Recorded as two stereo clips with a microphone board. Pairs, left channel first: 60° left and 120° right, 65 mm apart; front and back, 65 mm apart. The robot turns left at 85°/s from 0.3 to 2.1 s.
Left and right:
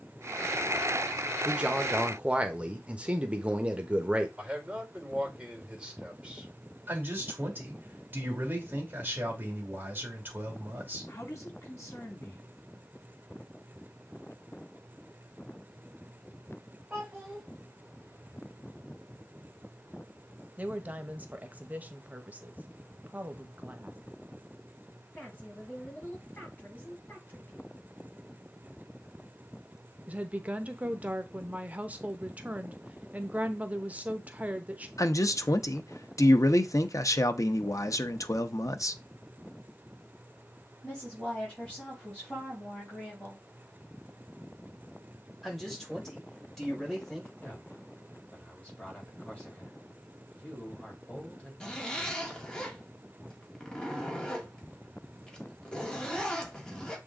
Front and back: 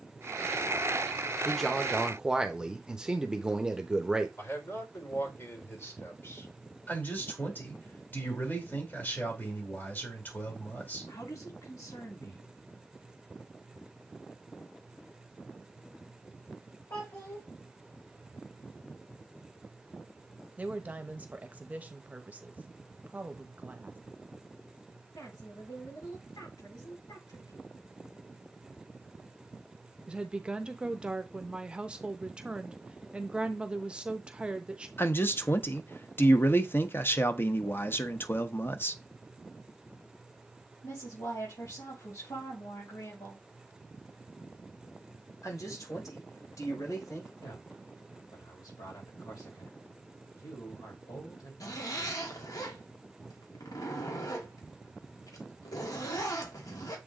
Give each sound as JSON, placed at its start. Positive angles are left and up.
{"t": 1.4, "sound": "a man speaking", "azimuth_deg": -75, "distance_m": 0.8}
{"t": 4.4, "sound": "a man speaking", "azimuth_deg": -45, "distance_m": 3.5}
{"t": 6.9, "sound": "a man speaking", "azimuth_deg": -60, "distance_m": 2.5}
{"t": 11.1, "sound": "a man speaking", "azimuth_deg": 20, "distance_m": 2.0}
{"t": 16.9, "sound": "a child speaking", "azimuth_deg": -45, "distance_m": 2.0}
{"t": 20.6, "sound": "a woman speaking", "azimuth_deg": -150, "distance_m": 0.9}
{"t": 25.1, "sound": "a woman speaking", "azimuth_deg": -5, "distance_m": 6.0}
{"t": 30.1, "sound": "a woman speaking", "azimuth_deg": -135, "distance_m": 0.7}
{"t": 35.0, "sound": "a man speaking", "azimuth_deg": 45, "distance_m": 0.7}
{"t": 40.8, "sound": "a woman speaking", "azimuth_deg": -15, "distance_m": 4.0}
{"t": 45.4, "sound": "a man speaking", "azimuth_deg": -25, "distance_m": 3.5}
{"t": 47.4, "sound": "a man speaking", "azimuth_deg": -15, "distance_m": 3.5}
{"t": 51.6, "sound": "a zipper", "azimuth_deg": -20, "distance_m": 1.6}